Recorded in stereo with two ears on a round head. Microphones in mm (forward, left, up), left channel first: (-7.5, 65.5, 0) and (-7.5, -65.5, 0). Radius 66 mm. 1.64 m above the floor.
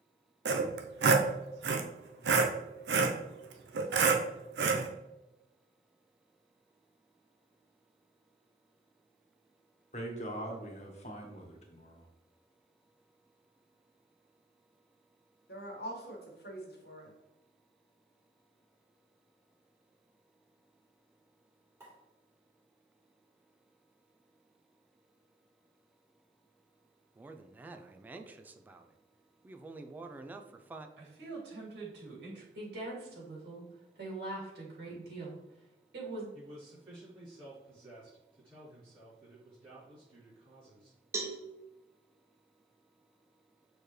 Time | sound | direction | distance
0.5 | sawing | 90° right | 0.8 m
9.9 | a man speaking | 45° left (ahead or behind) | 1.5 m
15.5 | a woman speaking | 75° left (ahead or behind) | 1.8 m
21.8 | a pop | 20° right (ahead or behind) | 2.5 m
27.1 | a man speaking | 10° right (ahead or behind) | 0.6 m
31.0 | a man speaking | 85° right | 3 m
32.5 | a woman speaking | 75° right (ahead or behind) | 2.5 m
36.3 | a man speaking | 35° right (ahead or behind) | 3.5 m
41.1 | a cowbell | 20° right (ahead or behind) | 0.9 m